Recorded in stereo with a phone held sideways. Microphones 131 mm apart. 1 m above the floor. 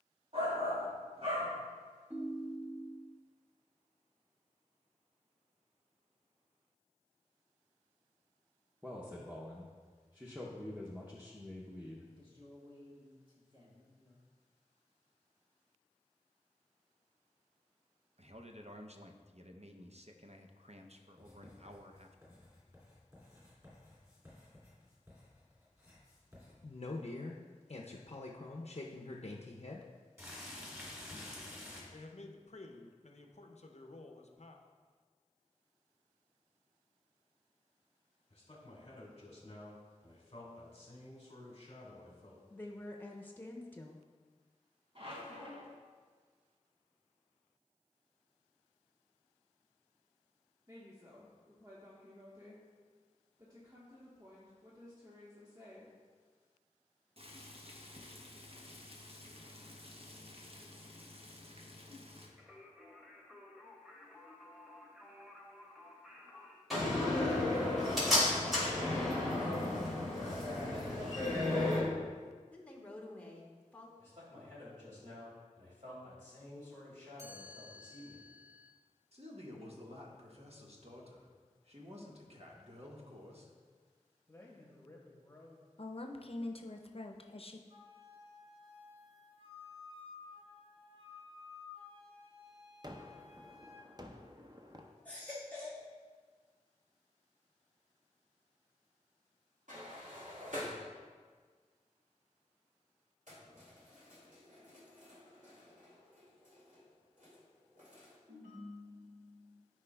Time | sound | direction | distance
0.3 | a shout | 45° right (ahead or behind) | 1.9 m
2.1 | a ringtone | 10° right (ahead or behind) | 0.6 m
8.8 | a man speaking | 15° right (ahead or behind) | 0.7 m
12.2 | a man speaking | 40° right (ahead or behind) | 1.9 m
18.2 | a man speaking | 55° right (ahead or behind) | 0.5 m
21.2 | writing | 25° right (ahead or behind) | 2.5 m
26.6 | a man speaking | 55° left (ahead or behind) | 0.5 m
30.2 | boiling | 20° right (ahead or behind) | 1.9 m
31.9 | a man speaking | 60° left (ahead or behind) | 0.7 m
38.3 | a man speaking | 50° left (ahead or behind) | 2 m
42.5 | a woman speaking | 15° left (ahead or behind) | 0.6 m
45.0 | a squeak | 45° right (ahead or behind) | 1.4 m
50.7 | a woman speaking | 25° right (ahead or behind) | 1.1 m
57.2 | boiling | 45° right (ahead or behind) | 0.9 m
62.4 | singing | 5° right (ahead or behind) | 0.8 m
66.7 | a door slam | centre (ahead or behind) | 3 m
72.5 | a woman speaking | 10° left (ahead or behind) | 1.2 m
74.0 | a man speaking | 70° right (ahead or behind) | 2.5 m
77.2 | a chime | 25° right (ahead or behind) | 1.1 m
79.1 | a man speaking | 50° right (ahead or behind) | 1.1 m
84.3 | a man speaking | 15° left (ahead or behind) | 0.8 m
85.8 | a woman speaking | 45° left (ahead or behind) | 0.6 m
87.7 | a flute | 40° right (ahead or behind) | 1.4 m
92.8 | a gunshot | 30° right (ahead or behind) | 0.5 m
95.0 | a baby crying | 10° left (ahead or behind) | 1.6 m
99.7 | a sliding door | 75° right (ahead or behind) | 1.9 m
103.3 | keys jangling | 70° right (ahead or behind) | 2 m
108.3 | a ringtone | 75° right (ahead or behind) | 1.4 m